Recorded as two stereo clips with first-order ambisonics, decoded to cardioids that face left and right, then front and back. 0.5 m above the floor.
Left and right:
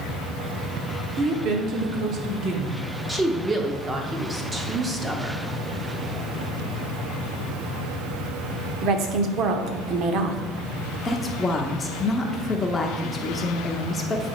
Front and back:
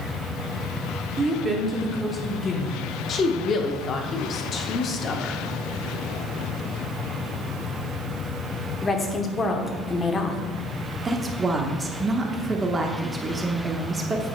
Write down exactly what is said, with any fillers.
He'd been to the coast of Guinea. She really thought he was too stubborn. The Redskins whirled and made off. That's wise, not for the Lackins' reason, Berries, but for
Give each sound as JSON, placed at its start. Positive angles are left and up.
{"t": 1.2, "sound": "a woman speaking", "azimuth_deg": -130, "distance_m": 1.2}
{"t": 3.1, "sound": "a woman speaking", "azimuth_deg": -25, "distance_m": 0.7}
{"t": 8.8, "sound": "a woman speaking", "azimuth_deg": -70, "distance_m": 0.9}
{"t": 11.1, "sound": "a woman speaking", "azimuth_deg": 140, "distance_m": 0.8}